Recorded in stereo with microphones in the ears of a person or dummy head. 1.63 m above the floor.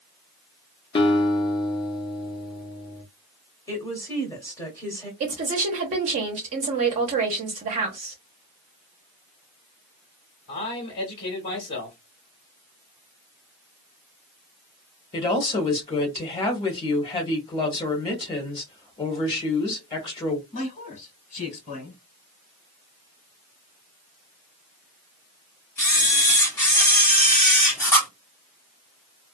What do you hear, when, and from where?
0.9 s a guitar: 30° left (ahead or behind), 0.7 m
3.7 s a woman speaking: 15° left (ahead or behind), 0.8 m
5.2 s a woman speaking: 35° right (ahead or behind), 0.7 m
10.5 s a man speaking: 60° left (ahead or behind), 1.3 m
15.1 s a woman speaking: 30° left (ahead or behind), 1.1 m
20.5 s a man speaking: 45° left (ahead or behind), 1.6 m
25.8 s a camera shutter: 10° left (ahead or behind), 0.7 m